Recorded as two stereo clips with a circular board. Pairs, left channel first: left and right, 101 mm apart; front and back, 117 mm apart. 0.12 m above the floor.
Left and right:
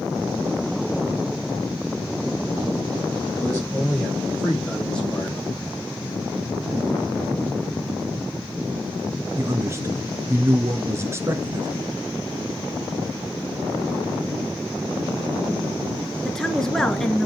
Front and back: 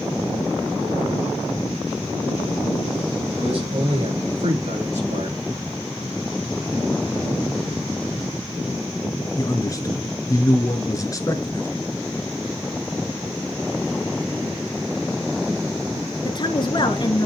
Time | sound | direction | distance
3.4 | a man speaking | 155° left | 5 m
9.4 | a man speaking | 45° right | 1.5 m
16.2 | a woman speaking | 5° left | 1.4 m